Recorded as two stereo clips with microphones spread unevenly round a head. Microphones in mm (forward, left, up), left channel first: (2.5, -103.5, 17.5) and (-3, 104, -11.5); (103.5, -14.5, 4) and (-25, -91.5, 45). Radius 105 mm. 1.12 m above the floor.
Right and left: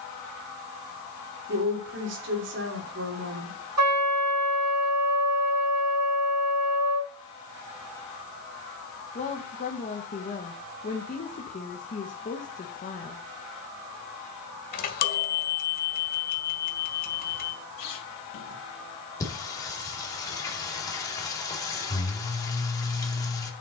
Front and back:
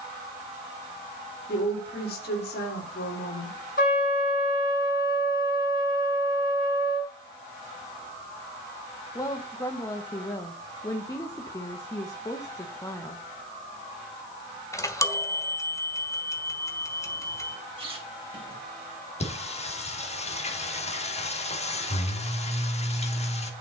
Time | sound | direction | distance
1.5 | a woman speaking | 60° left | 3 m
3.8 | a trumpet | 85° left | 5 m
9.2 | a woman speaking | 30° right | 1.3 m
14.7 | a chime | 45° right | 2 m
17.8 | a squeak | 95° right | 3.5 m
19.2 | singing | 15° right | 2.5 m